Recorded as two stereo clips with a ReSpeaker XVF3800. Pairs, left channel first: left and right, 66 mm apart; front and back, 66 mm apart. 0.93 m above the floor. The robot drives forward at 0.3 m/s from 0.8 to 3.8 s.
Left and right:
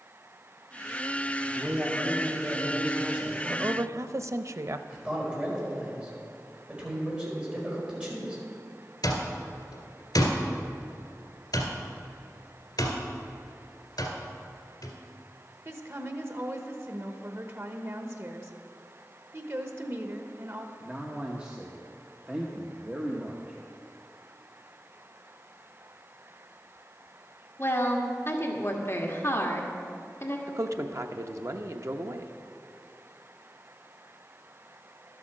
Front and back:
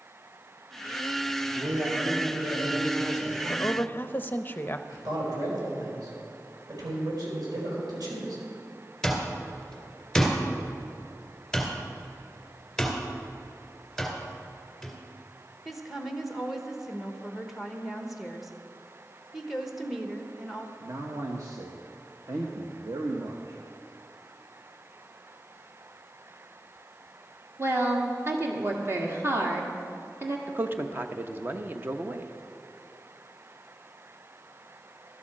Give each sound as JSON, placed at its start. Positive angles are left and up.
{"t": 1.6, "sound": "a man speaking", "azimuth_deg": -155, "distance_m": 3.0}
{"t": 3.5, "sound": "a woman speaking", "azimuth_deg": -50, "distance_m": 0.6}
{"t": 4.9, "sound": "a man speaking", "azimuth_deg": -165, "distance_m": 5.0}
{"t": 9.0, "sound": "an alarm clock", "azimuth_deg": 90, "distance_m": 2.0}
{"t": 15.7, "sound": "a woman speaking", "azimuth_deg": -95, "distance_m": 1.0}
{"t": 20.8, "sound": "a man speaking", "azimuth_deg": -160, "distance_m": 1.0}
{"t": 27.6, "sound": "a woman speaking", "azimuth_deg": 135, "distance_m": 1.7}
{"t": 30.5, "sound": "a man speaking", "azimuth_deg": -120, "distance_m": 0.7}